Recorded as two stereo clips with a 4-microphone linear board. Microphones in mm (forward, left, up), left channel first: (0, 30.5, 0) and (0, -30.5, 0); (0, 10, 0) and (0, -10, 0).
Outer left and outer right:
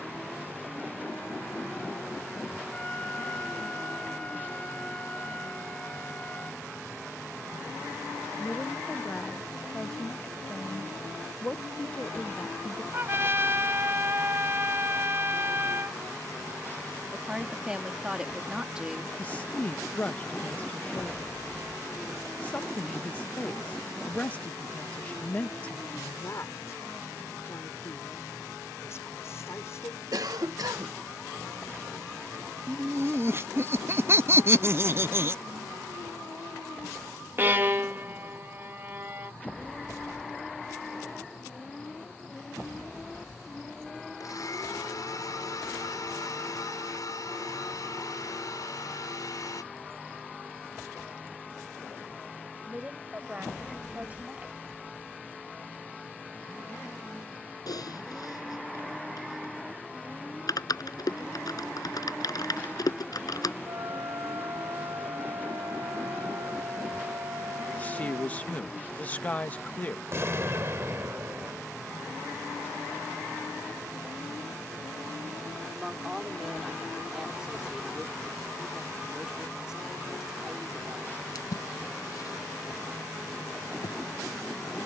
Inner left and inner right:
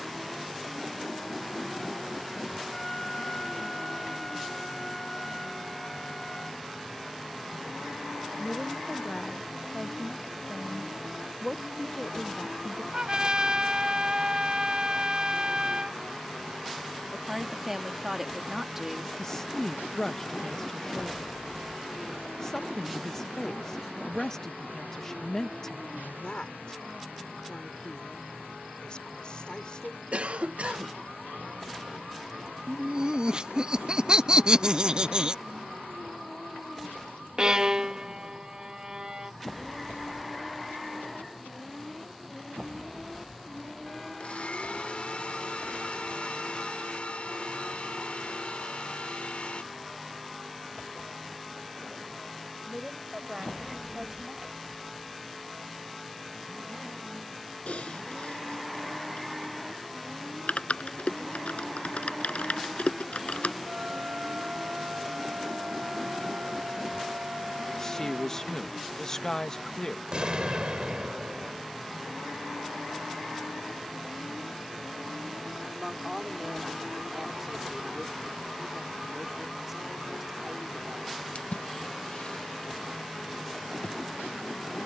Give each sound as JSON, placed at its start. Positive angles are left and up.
{"t": 2.7, "sound": "a flute", "side_deg": 20}
{"t": 8.4, "sound": "a woman speaking", "side_deg": 15}
{"t": 12.9, "sound": "a trumpet", "side_deg": -40}
{"t": 17.1, "sound": "a woman speaking", "side_deg": -15}
{"t": 19.2, "sound": "a woman speaking", "side_deg": 25}
{"t": 25.9, "sound": "a woman speaking", "side_deg": 45}
{"t": 30.1, "sound": "a cough", "side_deg": -75}
{"t": 32.7, "sound": "laughter", "side_deg": -40}
{"t": 37.4, "sound": "a violin", "side_deg": -35}
{"t": 44.2, "sound": "a blender", "side_deg": 70}
{"t": 52.7, "sound": "a woman speaking", "side_deg": -25}
{"t": 57.7, "sound": "typing on a keyboard", "side_deg": 80}
{"t": 63.6, "sound": "a flute", "side_deg": -75}
{"t": 67.7, "sound": "a man speaking", "side_deg": 25}
{"t": 70.1, "sound": "an explosion", "side_deg": -45}
{"t": 75.7, "sound": "a woman speaking", "side_deg": -10}
{"t": 81.3, "sound": "a splash", "side_deg": 70}